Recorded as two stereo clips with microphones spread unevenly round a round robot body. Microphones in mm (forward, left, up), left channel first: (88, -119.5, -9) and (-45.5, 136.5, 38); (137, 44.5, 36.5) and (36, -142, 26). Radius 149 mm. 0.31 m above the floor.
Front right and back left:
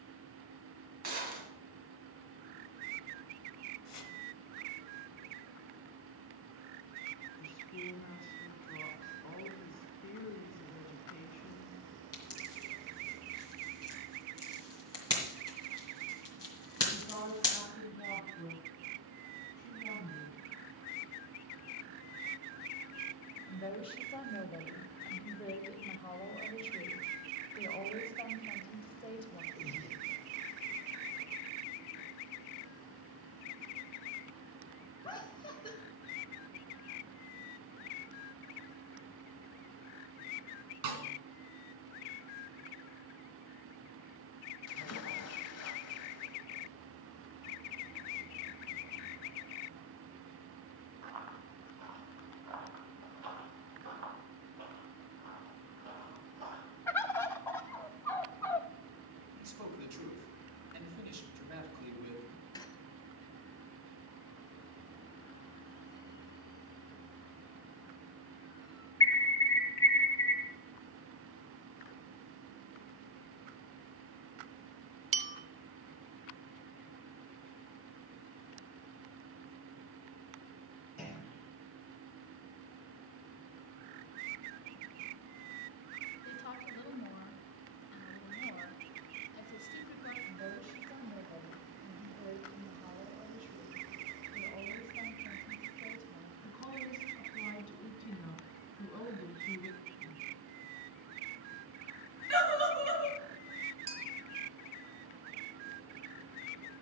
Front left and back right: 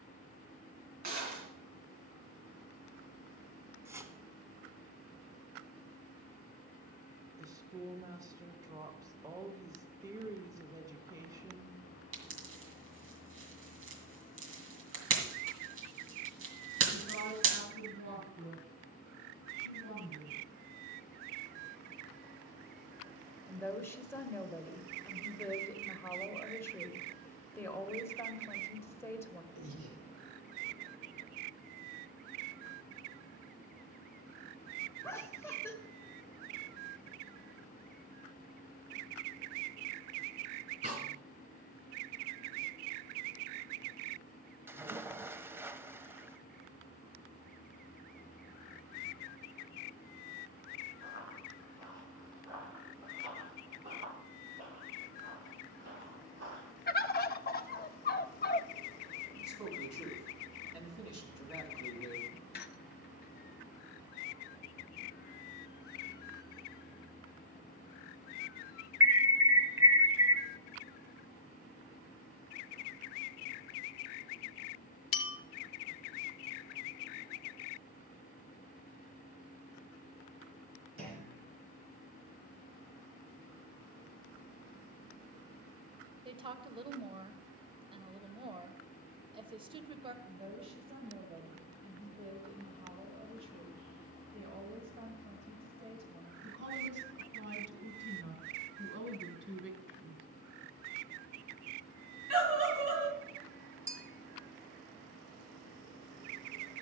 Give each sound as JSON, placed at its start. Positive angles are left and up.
{"t": 1.0, "sound": "a gunshot", "azimuth_deg": -175, "distance_m": 2.0}
{"t": 3.9, "sound": "a whoosh", "azimuth_deg": -40, "distance_m": 1.6}
{"t": 7.4, "sound": "a woman speaking", "azimuth_deg": -50, "distance_m": 1.4}
{"t": 12.1, "sound": "a pop", "azimuth_deg": -135, "distance_m": 2.0}
{"t": 16.9, "sound": "a woman speaking", "azimuth_deg": -115, "distance_m": 4.5}
{"t": 23.5, "sound": "a woman speaking", "azimuth_deg": -15, "distance_m": 1.4}
{"t": 29.6, "sound": "breathing", "azimuth_deg": -135, "distance_m": 5.5}
{"t": 35.0, "sound": "laughter", "azimuth_deg": -15, "distance_m": 1.4}
{"t": 40.8, "sound": "a snare drum", "azimuth_deg": 125, "distance_m": 3.5}
{"t": 44.7, "sound": "a splash", "azimuth_deg": -40, "distance_m": 0.9}
{"t": 51.0, "sound": "running footsteps", "azimuth_deg": 125, "distance_m": 3.5}
{"t": 56.9, "sound": "a bird", "azimuth_deg": 15, "distance_m": 0.6}
{"t": 59.4, "sound": "a man speaking", "azimuth_deg": 155, "distance_m": 2.5}
{"t": 62.5, "sound": "a squeak", "azimuth_deg": 20, "distance_m": 0.5}
{"t": 69.0, "sound": "an alarm", "azimuth_deg": -70, "distance_m": 1.6}
{"t": 75.1, "sound": "a bell", "azimuth_deg": 50, "distance_m": 0.8}
{"t": 81.0, "sound": "a clunk", "azimuth_deg": -145, "distance_m": 4.0}
{"t": 86.2, "sound": "a woman speaking", "azimuth_deg": -65, "distance_m": 1.1}
{"t": 90.2, "sound": "a woman speaking", "azimuth_deg": -175, "distance_m": 2.0}
{"t": 96.4, "sound": "a woman speaking", "azimuth_deg": -100, "distance_m": 3.5}
{"t": 102.3, "sound": "a scream", "azimuth_deg": 180, "distance_m": 2.0}
{"t": 103.9, "sound": "a bell", "azimuth_deg": -175, "distance_m": 1.0}